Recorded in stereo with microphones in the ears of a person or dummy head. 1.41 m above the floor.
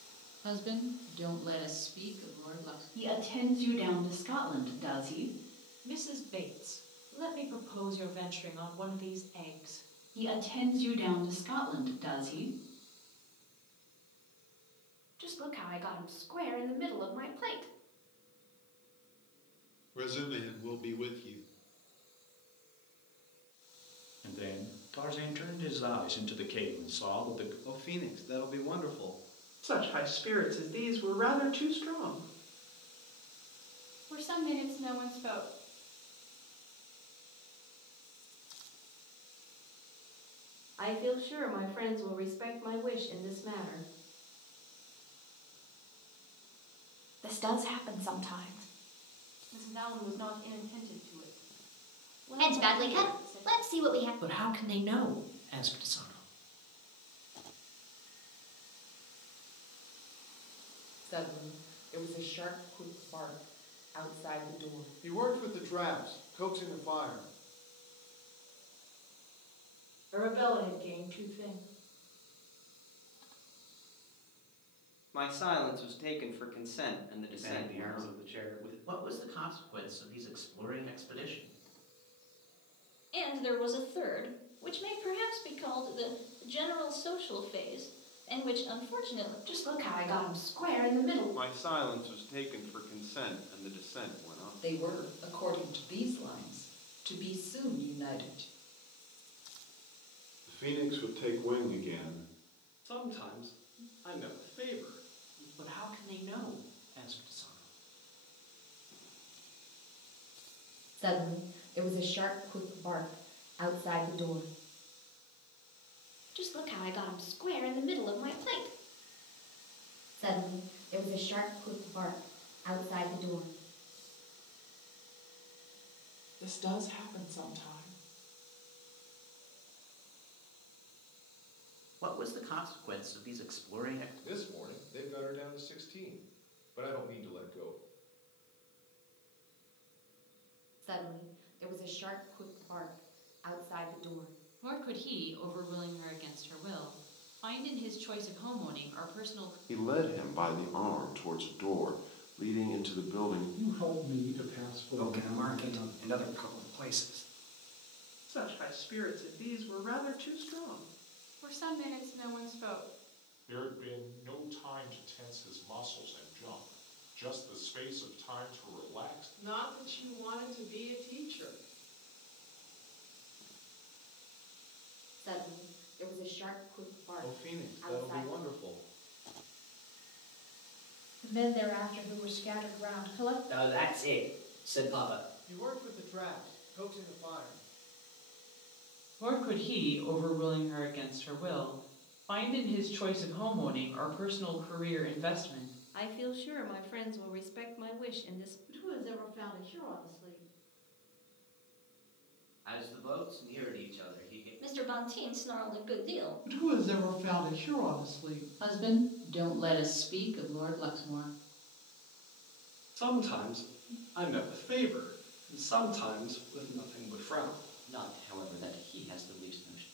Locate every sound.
0.4 s a woman speaking: 45° right (ahead or behind), 0.6 m; by 2.9 s 80° right, 1.6 m
3.0 s a woman speaking: 35° right (ahead or behind), 0.8 m
5.8 s a woman speaking: 70° right (ahead or behind), 0.9 m
10.2 s a woman speaking: 80° right, 1.9 m
15.2 s a woman speaking: 50° right (ahead or behind), 0.8 m
19.9 s a man speaking: 35° left (ahead or behind), 0.9 m
24.2 s a man speaking: 60° left (ahead or behind), 0.8 m
27.6 s a man speaking: 55° left (ahead or behind), 0.6 m
29.6 s a woman speaking: 25° right (ahead or behind), 1.0 m
34.1 s a woman speaking: 25° right (ahead or behind), 0.6 m
40.8 s a woman speaking: 15° right (ahead or behind), 1.0 m
47.2 s a woman speaking: 10° right (ahead or behind), 0.6 m
49.5 s a woman speaking: 20° right (ahead or behind), 0.7 m
52.4 s a woman speaking: 60° right (ahead or behind), 0.6 m
54.2 s a man speaking: 65° right (ahead or behind), 0.8 m
61.0 s a woman speaking: 20° left (ahead or behind), 1.1 m
65.0 s a man speaking: 20° left (ahead or behind), 1.0 m
70.1 s a woman speaking: 70° right (ahead or behind), 2 m
75.1 s a man speaking: 45° left (ahead or behind), 0.7 m
77.3 s a man speaking: 45° right (ahead or behind), 1.1 m
78.9 s a man speaking: 75° right (ahead or behind), 1.5 m
83.1 s a woman speaking: 30° left (ahead or behind), 1.0 m
89.5 s a woman speaking: 45° right (ahead or behind), 2.0 m
91.3 s a man speaking: 10° left (ahead or behind), 0.6 m
94.6 s a woman speaking: 20° left (ahead or behind), 1.1 m
100.5 s a man speaking: 50° right (ahead or behind), 1.1 m
102.8 s a man speaking: 10° left (ahead or behind), 1.0 m
105.6 s a man speaking: 25° right (ahead or behind), 0.9 m
111.0 s a woman speaking: 20° right (ahead or behind), 0.8 m
116.3 s a woman speaking: 30° left (ahead or behind), 0.9 m
120.2 s a woman speaking: 70° right (ahead or behind), 1.4 m
126.4 s a woman speaking: 65° left (ahead or behind), 0.8 m
132.0 s a man speaking: 50° right (ahead or behind), 0.6 m
134.2 s a man speaking: 20° left (ahead or behind), 1.1 m
140.8 s a woman speaking: 80° right, 1.0 m
144.6 s a woman speaking: 80° right, 0.8 m
149.7 s a man speaking: 30° left (ahead or behind), 0.5 m
153.6 s a man speaking: 35° right (ahead or behind), 1.9 m
155.0 s a man speaking: 65° right (ahead or behind), 0.9 m
158.3 s a woman speaking: 65° left (ahead or behind), 0.8 m
161.4 s a woman speaking: 70° right (ahead or behind), 0.7 m
163.5 s a man speaking: 20° right (ahead or behind), 1.3 m
169.4 s a woman speaking: 45° right (ahead or behind), 2 m
175.2 s a woman speaking: 65° right (ahead or behind), 1.9 m
177.2 s a man speaking: 5° left (ahead or behind), 1.3 m
181.2 s a woman speaking: 55° left (ahead or behind), 0.9 m
183.5 s a man speaking: 65° right (ahead or behind), 2 m
185.5 s a man speaking: 40° right (ahead or behind), 1.7 m
189.2 s a woman speaking: 5° right (ahead or behind), 0.9 m
195.9 s a woman speaking: 55° left (ahead or behind), 0.6 m
198.7 s a woman speaking: 65° right (ahead or behind), 1.8 m
202.7 s a man speaking: 75° right (ahead or behind), 0.8 m
204.6 s a woman speaking: 65° right (ahead or behind), 0.8 m
206.4 s a woman speaking: 45° right (ahead or behind), 0.8 m
208.6 s a woman speaking: 25° right (ahead or behind), 0.7 m
213.0 s a man speaking: 80° right, 1.7 m
217.9 s a man speaking: 25° right (ahead or behind), 0.8 m